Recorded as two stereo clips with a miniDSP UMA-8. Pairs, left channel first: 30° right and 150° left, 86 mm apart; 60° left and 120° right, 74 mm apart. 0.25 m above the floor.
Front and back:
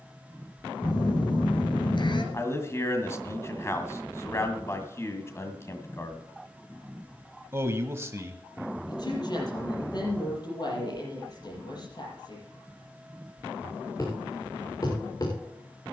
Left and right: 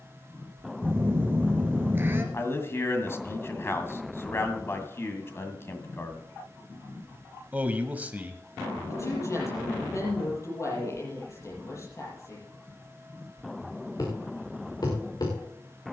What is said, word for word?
I live here in this ancient house, surrounded by huge, unkempt garden. Oh, you will see. The two gentlemen then moved away in an extinguished taxi.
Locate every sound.
0.8 s a phone buzzing: 60° right, 2 m
2.3 s a man speaking: 15° left, 2 m
7.5 s a man speaking: 175° right, 1.1 m
8.9 s a woman speaking: 10° left, 7 m
14.0 s a thud: 20° left, 4 m